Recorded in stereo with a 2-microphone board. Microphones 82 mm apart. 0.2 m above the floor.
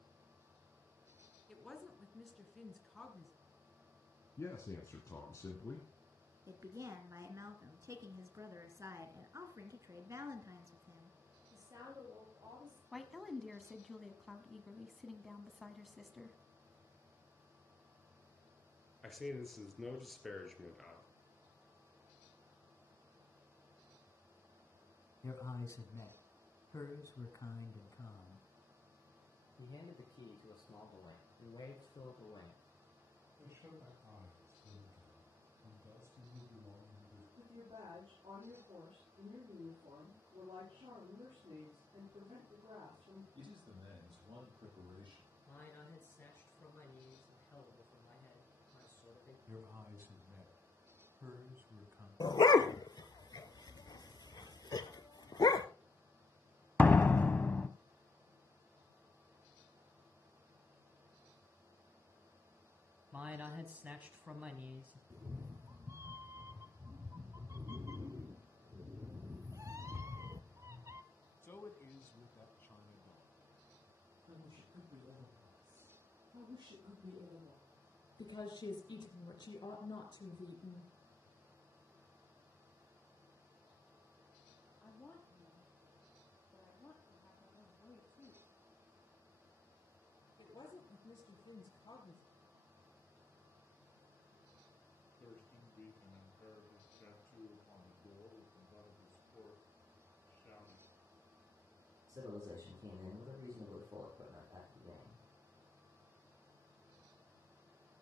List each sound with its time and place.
1.5 s a woman speaking: centre (ahead or behind), 2.5 m
4.4 s a man speaking: 35° left (ahead or behind), 1.9 m
6.5 s a woman speaking: 40° right (ahead or behind), 2.0 m
11.5 s a woman speaking: 45° right (ahead or behind), 5.5 m
12.9 s a woman speaking: centre (ahead or behind), 1.5 m
19.0 s a man speaking: 5° left (ahead or behind), 3 m
25.2 s a man speaking: 40° left (ahead or behind), 1.8 m
29.6 s a man speaking: 55° left (ahead or behind), 3.5 m
33.4 s a man speaking: 35° right (ahead or behind), 5.5 m
37.4 s a woman speaking: 80° right, 9 m
43.4 s a man speaking: 75° right (ahead or behind), 7 m
45.5 s a man speaking: 25° left (ahead or behind), 3.5 m
49.5 s a man speaking: 25° right (ahead or behind), 1.8 m
52.2 s a dog barking: 55° left (ahead or behind), 1.0 m
56.8 s a door slam: 20° left (ahead or behind), 0.7 m
63.1 s a man speaking: 20° right (ahead or behind), 1.1 m
65.1 s a cat meowing: 35° right (ahead or behind), 0.6 m
71.4 s a man speaking: 25° left (ahead or behind), 1.2 m
74.3 s a woman speaking: 70° right (ahead or behind), 6.5 m
78.2 s a woman speaking: 60° left (ahead or behind), 3 m
84.8 s a woman speaking: 20° left (ahead or behind), 5 m
90.4 s a woman speaking: 65° left (ahead or behind), 5 m
95.2 s a man speaking: 25° left (ahead or behind), 4.5 m
102.1 s a man speaking: 40° right (ahead or behind), 7.5 m